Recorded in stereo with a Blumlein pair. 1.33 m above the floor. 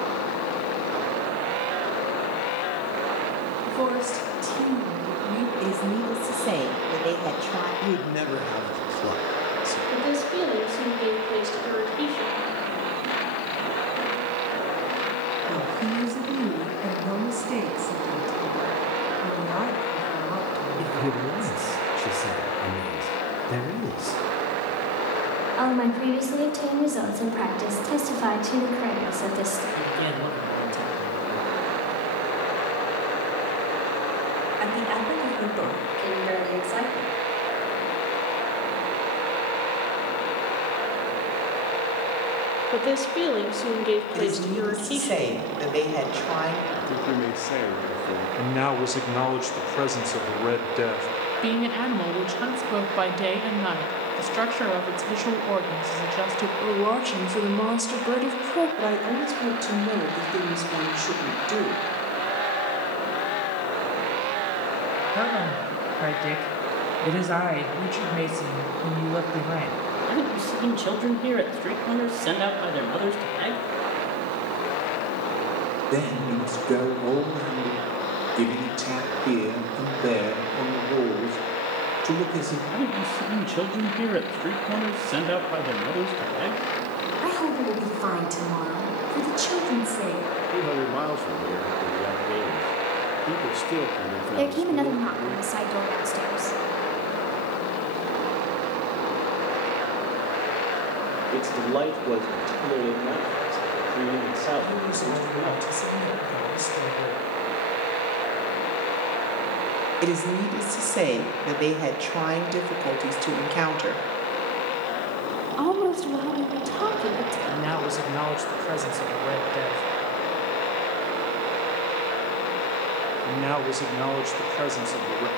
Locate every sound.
3.7 s a woman speaking: 50° right, 1.1 m
5.6 s a woman speaking: 30° right, 0.6 m
7.8 s a man speaking: 55° left, 0.5 m
9.9 s a woman speaking: 40° right, 1.2 m
15.5 s a woman speaking: 20° right, 1.6 m
20.8 s a man speaking: 25° left, 0.6 m
25.6 s a woman speaking: 35° right, 1.4 m
29.8 s a man speaking: 70° right, 0.7 m
34.6 s a woman speaking: 40° right, 1.3 m
36.0 s a woman speaking: 40° right, 1.4 m
42.7 s a woman speaking: 15° left, 0.7 m
44.1 s a woman speaking: 25° right, 1.4 m
46.8 s a man speaking: 55° left, 0.5 m
48.4 s a man speaking: 30° left, 0.7 m
51.4 s a woman speaking: 20° right, 0.7 m
56.6 s a woman speaking: 5° right, 0.7 m
58.8 s a woman speaking: 40° right, 1.2 m
65.2 s a woman speaking: 15° left, 0.9 m
70.1 s a man speaking: 40° right, 0.9 m
75.9 s a man speaking: 40° right, 1.1 m
82.7 s a man speaking: 15° right, 0.6 m
87.2 s a woman speaking: 35° right, 1.5 m
90.5 s a man speaking: 5° left, 0.7 m
94.4 s a woman speaking: 30° right, 0.7 m
101.3 s a man speaking: 35° right, 1.1 m
104.6 s a woman speaking: 65° left, 0.8 m
110.0 s a woman speaking: 40° right, 0.9 m
115.6 s a woman speaking: 20° right, 1.0 m
117.5 s a man speaking: 5° left, 0.8 m
123.2 s a man speaking: 15° right, 0.8 m